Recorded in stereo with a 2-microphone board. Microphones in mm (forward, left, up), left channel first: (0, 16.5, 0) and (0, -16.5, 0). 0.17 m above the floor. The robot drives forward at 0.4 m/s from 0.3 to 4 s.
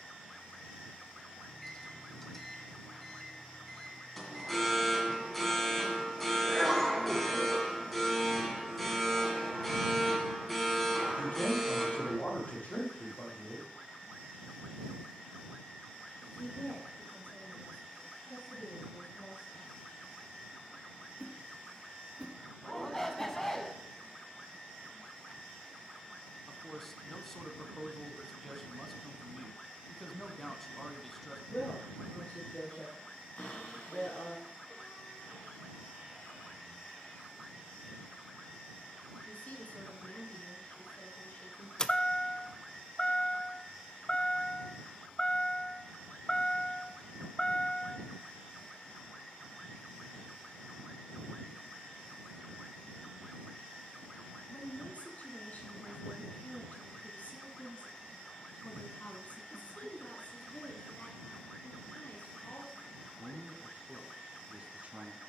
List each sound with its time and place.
1.5 s a microwave: 5° left (ahead or behind), 1.1 m
4.2 s an alarm: 5° left (ahead or behind), 2.5 m
11.2 s a man speaking: 50° left (ahead or behind), 5 m
16.2 s a woman speaking: 65° left (ahead or behind), 6.5 m
18.3 s a woman speaking: 70° left (ahead or behind), 4.5 m
21.2 s a whoosh: 45° right (ahead or behind), 1.8 m
22.6 s a shout: 10° left (ahead or behind), 1.1 m
26.5 s a man speaking: 5° left (ahead or behind), 1.2 m
31.5 s a woman speaking: 50° left (ahead or behind), 6.5 m
33.4 s a cupboard door: 85° left, 7 m
39.2 s a woman speaking: 55° left (ahead or behind), 2 m
41.8 s a chime: 20° left (ahead or behind), 0.6 m
54.5 s a woman speaking: 45° left (ahead or behind), 2 m
59.5 s a woman speaking: 60° left (ahead or behind), 2.5 m
63.2 s a man speaking: 45° right (ahead or behind), 1.5 m